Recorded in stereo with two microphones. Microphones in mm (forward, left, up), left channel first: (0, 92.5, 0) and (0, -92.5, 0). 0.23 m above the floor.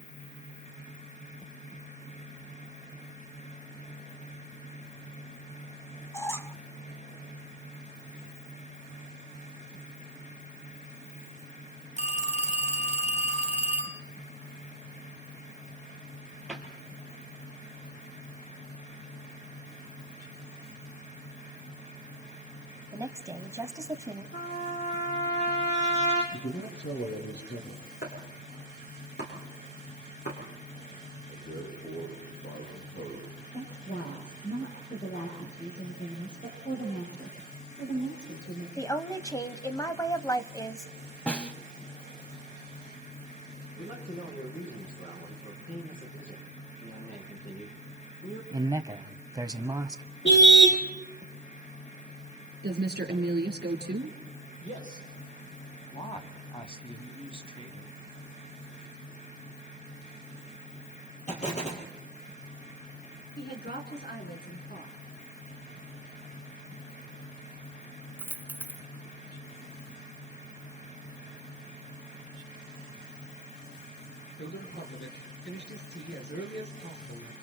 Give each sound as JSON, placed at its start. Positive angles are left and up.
{"t": 6.1, "sound": "a squeak", "side_deg": 15, "distance_m": 0.5}
{"t": 12.0, "sound": "a phone ringing", "side_deg": 40, "distance_m": 0.8}
{"t": 16.5, "sound": "a cupboard door", "side_deg": 0, "distance_m": 5.0}
{"t": 22.9, "sound": "a woman speaking", "side_deg": -15, "distance_m": 1.2}
{"t": 24.3, "sound": "a trumpet", "side_deg": 75, "distance_m": 5.5}
{"t": 26.3, "sound": "a man speaking", "side_deg": 65, "distance_m": 4.0}
{"t": 28.0, "sound": "chopping", "side_deg": 60, "distance_m": 7.5}
{"t": 31.3, "sound": "a man speaking", "side_deg": 65, "distance_m": 10.0}
{"t": 33.5, "sound": "a woman speaking", "side_deg": 40, "distance_m": 7.0}
{"t": 38.8, "sound": "a woman speaking", "side_deg": 20, "distance_m": 0.9}
{"t": 41.3, "sound": "a snare drum", "side_deg": 5, "distance_m": 1.4}
{"t": 43.8, "sound": "a man speaking", "side_deg": 45, "distance_m": 7.5}
{"t": 48.5, "sound": "a man speaking", "side_deg": -20, "distance_m": 1.2}
{"t": 50.2, "sound": "a car horn", "side_deg": 75, "distance_m": 3.0}
{"t": 52.6, "sound": "a woman speaking", "side_deg": -60, "distance_m": 4.0}
{"t": 54.6, "sound": "a man speaking", "side_deg": 45, "distance_m": 8.0}
{"t": 55.9, "sound": "a woman speaking", "side_deg": 30, "distance_m": 1.6}
{"t": 61.3, "sound": "an explosion", "side_deg": 40, "distance_m": 5.5}
{"t": 63.4, "sound": "a woman speaking", "side_deg": 60, "distance_m": 2.5}
{"t": 68.2, "sound": "a dropped coin", "side_deg": -10, "distance_m": 0.8}
{"t": 74.4, "sound": "a man speaking", "side_deg": 70, "distance_m": 3.0}